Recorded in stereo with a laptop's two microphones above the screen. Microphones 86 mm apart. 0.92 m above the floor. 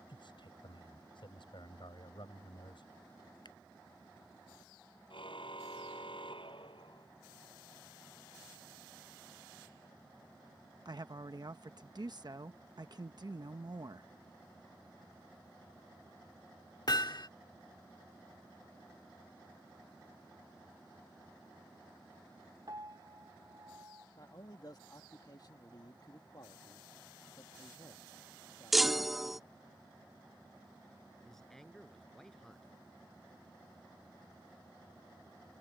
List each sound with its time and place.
0.1 s a man speaking: 70° left (ahead or behind)
3.5 s a finger snap: 60° left (ahead or behind)
5.1 s a car horn: 75° left (ahead or behind)
10.8 s a woman speaking: 55° right (ahead or behind)
16.9 s hammering: 55° left (ahead or behind)
22.7 s a piano: 45° right (ahead or behind)
24.2 s a man speaking: 50° left (ahead or behind)
28.7 s a chime: centre (ahead or behind)
31.2 s a man speaking: 5° left (ahead or behind)